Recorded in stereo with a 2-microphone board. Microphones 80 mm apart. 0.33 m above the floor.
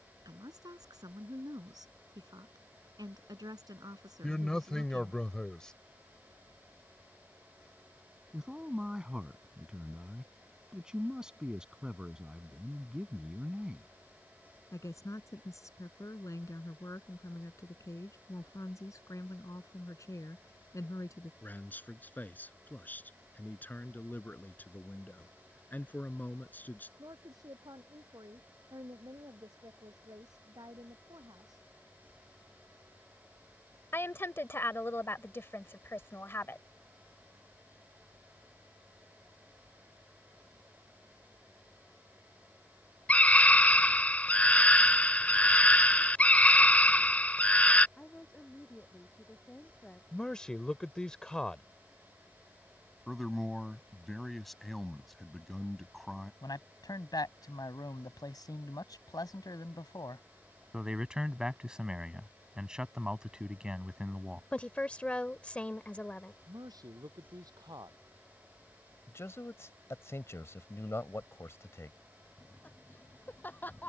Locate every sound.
0.2 s a woman speaking: 60° right (ahead or behind)
4.2 s a man speaking: 10° left (ahead or behind)
8.3 s a man speaking: 10° right (ahead or behind)
14.7 s a woman speaking: 45° left (ahead or behind)
21.4 s a man speaking: 25° left (ahead or behind)
27.0 s a woman speaking: 60° right (ahead or behind)
33.9 s a woman speaking: 35° left (ahead or behind)
43.1 s a scream: 20° left (ahead or behind)
48.0 s a woman speaking: 15° left (ahead or behind)
50.1 s a man speaking: 10° left (ahead or behind)
53.1 s a man speaking: centre (ahead or behind)
56.4 s a man speaking: 60° left (ahead or behind)
60.7 s a man speaking: 10° right (ahead or behind)
64.5 s a woman speaking: 15° left (ahead or behind)
66.5 s a man speaking: 60° right (ahead or behind)
69.1 s a man speaking: 35° left (ahead or behind)
72.4 s laughter: 25° left (ahead or behind)